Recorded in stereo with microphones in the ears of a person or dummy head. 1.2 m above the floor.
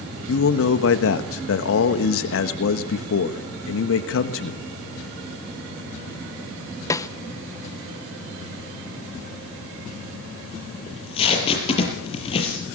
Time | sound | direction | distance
0.3 | a man speaking | 60° left (ahead or behind) | 1.6 m
6.9 | a snare drum | 15° left (ahead or behind) | 0.7 m
10.9 | tape being pulled | 35° left (ahead or behind) | 6.5 m